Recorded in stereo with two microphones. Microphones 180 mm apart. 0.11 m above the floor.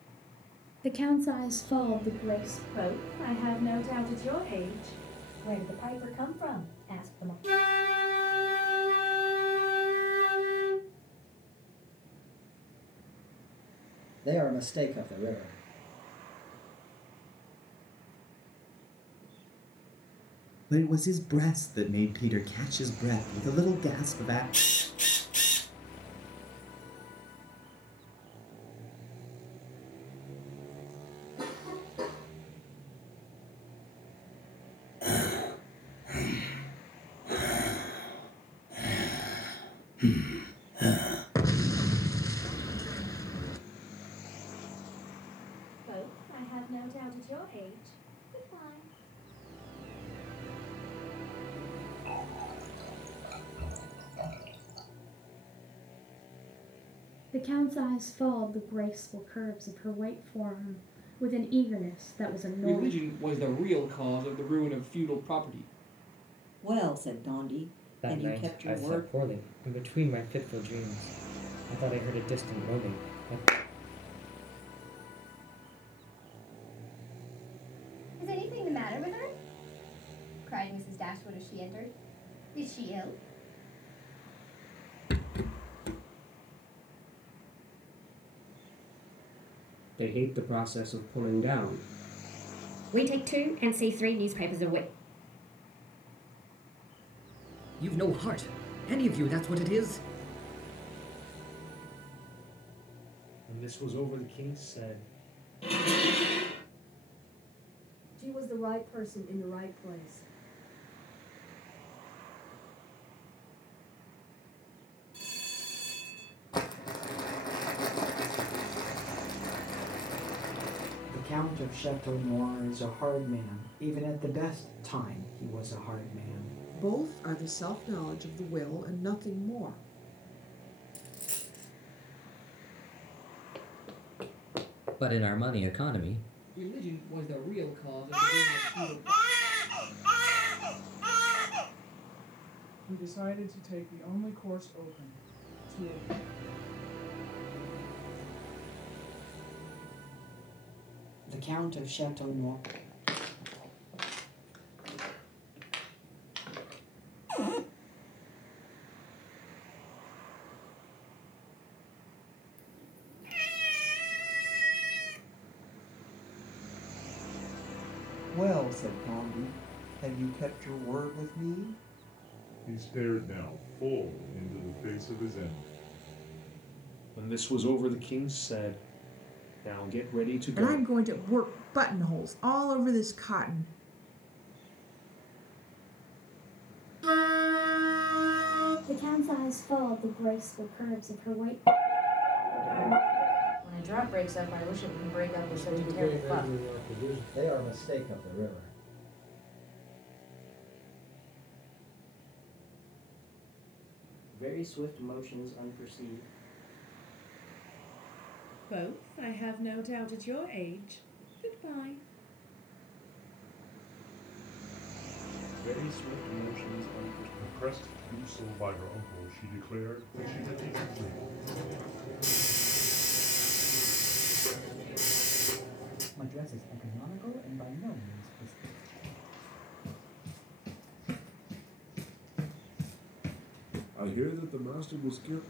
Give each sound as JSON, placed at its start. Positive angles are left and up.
{"t": 0.8, "sound": "a woman speaking", "side_deg": 0, "distance_m": 1.7}
{"t": 2.7, "sound": "a woman speaking", "side_deg": 15, "distance_m": 5.0}
{"t": 5.4, "sound": "a woman speaking", "side_deg": 30, "distance_m": 6.0}
{"t": 7.4, "sound": "a flute", "side_deg": -40, "distance_m": 4.0}
{"t": 14.2, "sound": "a man speaking", "side_deg": -25, "distance_m": 2.5}
{"t": 20.7, "sound": "a man speaking", "side_deg": 20, "distance_m": 1.5}
{"t": 24.5, "sound": "a drill", "side_deg": 45, "distance_m": 1.8}
{"t": 31.4, "sound": "a cough", "side_deg": -25, "distance_m": 3.5}
{"t": 35.0, "sound": "a gasp", "side_deg": 60, "distance_m": 1.2}
{"t": 41.4, "sound": "an explosion", "side_deg": 20, "distance_m": 0.7}
{"t": 45.9, "sound": "a woman speaking", "side_deg": 30, "distance_m": 5.5}
{"t": 52.0, "sound": "a running tap", "side_deg": -60, "distance_m": 2.5}
{"t": 57.3, "sound": "a woman speaking", "side_deg": 5, "distance_m": 1.6}
{"t": 62.6, "sound": "a man speaking", "side_deg": 5, "distance_m": 2.0}
{"t": 66.6, "sound": "a woman speaking", "side_deg": -35, "distance_m": 3.0}
{"t": 68.0, "sound": "a man speaking", "side_deg": -40, "distance_m": 1.7}
{"t": 73.5, "sound": "a clap", "side_deg": 20, "distance_m": 1.0}
{"t": 78.2, "sound": "a woman speaking", "side_deg": 5, "distance_m": 6.5}
{"t": 85.1, "sound": "a rattle", "side_deg": 75, "distance_m": 0.9}
{"t": 90.0, "sound": "a man speaking", "side_deg": -30, "distance_m": 1.7}
{"t": 92.9, "sound": "a woman speaking", "side_deg": -45, "distance_m": 1.7}
{"t": 97.8, "sound": "a man speaking", "side_deg": 0, "distance_m": 1.2}
{"t": 103.5, "sound": "a man speaking", "side_deg": 35, "distance_m": 3.0}
{"t": 105.6, "sound": "dishes clattering", "side_deg": 35, "distance_m": 2.0}
{"t": 108.2, "sound": "a woman speaking", "side_deg": 0, "distance_m": 5.5}
{"t": 115.1, "sound": "a bell", "side_deg": 5, "distance_m": 4.0}
{"t": 116.5, "sound": "crumpling", "side_deg": 25, "distance_m": 1.8}
{"t": 121.1, "sound": "a man speaking", "side_deg": 5, "distance_m": 5.0}
{"t": 126.7, "sound": "a woman speaking", "side_deg": 20, "distance_m": 1.4}
{"t": 130.9, "sound": "a dropped coin", "side_deg": 50, "distance_m": 2.5}
{"t": 133.6, "sound": "running footsteps", "side_deg": 0, "distance_m": 1.4}
{"t": 135.0, "sound": "a man speaking", "side_deg": 35, "distance_m": 1.3}
{"t": 136.6, "sound": "a man speaking", "side_deg": 50, "distance_m": 2.0}
{"t": 138.1, "sound": "a baby crying", "side_deg": 0, "distance_m": 6.5}
{"t": 142.9, "sound": "a woman speaking", "side_deg": 20, "distance_m": 4.5}
{"t": 146.1, "sound": "a snare drum", "side_deg": 5, "distance_m": 6.0}
{"t": 151.3, "sound": "a man speaking", "side_deg": 35, "distance_m": 4.0}
{"t": 152.6, "sound": "footsteps", "side_deg": 15, "distance_m": 2.0}
{"t": 157.3, "sound": "a cupboard door", "side_deg": 10, "distance_m": 1.2}
{"t": 162.6, "sound": "a cat meowing", "side_deg": -55, "distance_m": 1.3}
{"t": 168.3, "sound": "a woman speaking", "side_deg": 5, "distance_m": 5.5}
{"t": 172.7, "sound": "a man speaking", "side_deg": 15, "distance_m": 4.5}
{"t": 177.2, "sound": "a man speaking", "side_deg": 35, "distance_m": 2.5}
{"t": 180.6, "sound": "a woman speaking", "side_deg": -20, "distance_m": 1.1}
{"t": 187.0, "sound": "a flute", "side_deg": -25, "distance_m": 0.7}
{"t": 188.9, "sound": "a woman speaking", "side_deg": 35, "distance_m": 5.0}
{"t": 191.7, "sound": "a fire alarm", "side_deg": 30, "distance_m": 3.5}
{"t": 193.6, "sound": "a woman speaking", "side_deg": 5, "distance_m": 6.0}
{"t": 195.5, "sound": "a man speaking", "side_deg": -10, "distance_m": 3.5}
{"t": 197.3, "sound": "a man speaking", "side_deg": -40, "distance_m": 3.5}
{"t": 204.3, "sound": "a man speaking", "side_deg": 30, "distance_m": 5.0}
{"t": 208.7, "sound": "a woman speaking", "side_deg": 45, "distance_m": 1.5}
{"t": 215.6, "sound": "a man speaking", "side_deg": 55, "distance_m": 1.9}
{"t": 217.4, "sound": "a man speaking", "side_deg": -5, "distance_m": 4.5}
{"t": 220.1, "sound": "a hiss", "side_deg": 40, "distance_m": 5.5}
{"t": 226.2, "sound": "a man speaking", "side_deg": -5, "distance_m": 5.0}
{"t": 228.6, "sound": "running footsteps", "side_deg": 25, "distance_m": 6.5}
{"t": 233.9, "sound": "a man speaking", "side_deg": -35, "distance_m": 1.9}